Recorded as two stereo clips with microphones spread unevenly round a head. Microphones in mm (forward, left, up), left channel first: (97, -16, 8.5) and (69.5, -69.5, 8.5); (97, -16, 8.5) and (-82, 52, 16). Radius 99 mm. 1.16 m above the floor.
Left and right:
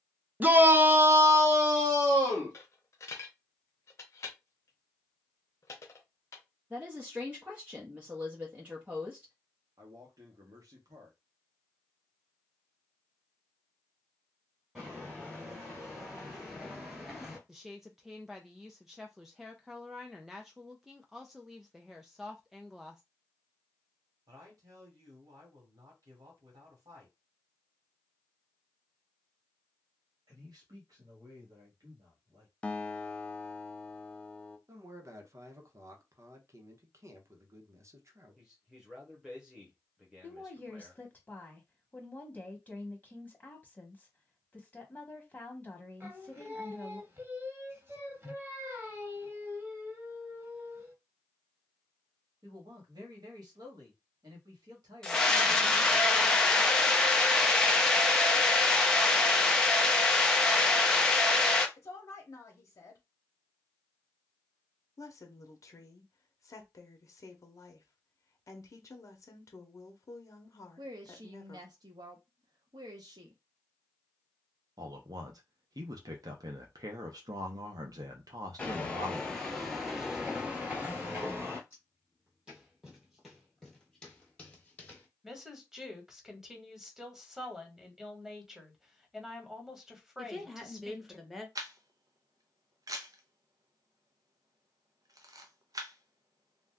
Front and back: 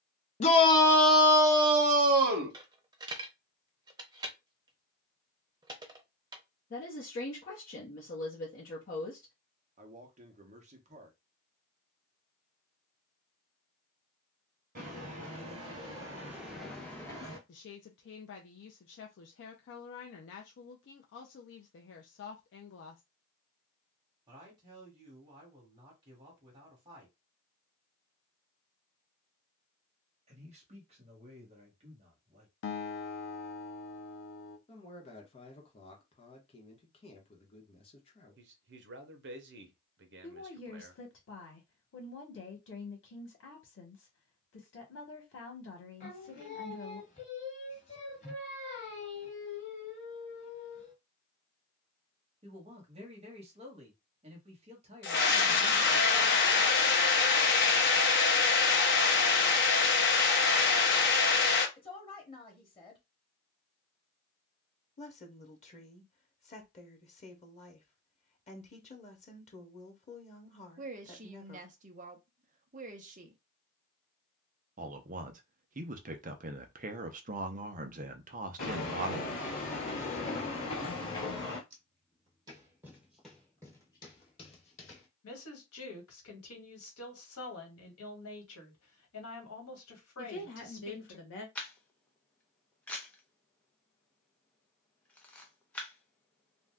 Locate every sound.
0.4 s a shout: 65° right, 0.6 m; by 2.5 s 165° right, 0.9 m
2.5 s a dropped coin: 95° left, 0.6 m
6.7 s a woman speaking: 50° right, 0.9 m
9.8 s a man speaking: 145° right, 0.8 m
14.8 s footsteps: 160° left, 1.5 m; by 17.4 s 50° right, 1.2 m
17.5 s a woman speaking: 35° right, 0.5 m
24.3 s a man speaking: 130° right, 1.4 m
30.3 s a man speaking: 140° right, 1.2 m
32.6 s a guitar: 5° right, 0.6 m
34.7 s a man speaking: 80° right, 0.9 m
38.4 s a man speaking: 160° left, 0.8 m
40.2 s a woman speaking: straight ahead, 1.1 m
46.0 s singing: 70° right, 1.5 m
52.4 s a man speaking: 140° right, 1.2 m
55.0 s a scream: 20° right, 0.6 m
61.8 s a woman speaking: 40° left, 0.9 m
65.0 s a woman speaking: 30° left, 0.8 m
70.8 s a woman speaking: 145° right, 0.6 m
74.8 s a man speaking: 150° right, 0.5 m
78.6 s footsteps: 5° left, 1.5 m; by 81.6 s 90° right, 1.5 m
81.7 s footsteps: 175° right, 1.4 m; by 85.1 s 10° left, 1.5 m
85.2 s a woman speaking: 35° right, 1.4 m
90.2 s a woman speaking: 30° right, 1.2 m
91.5 s a camera shutter: 105° right, 0.6 m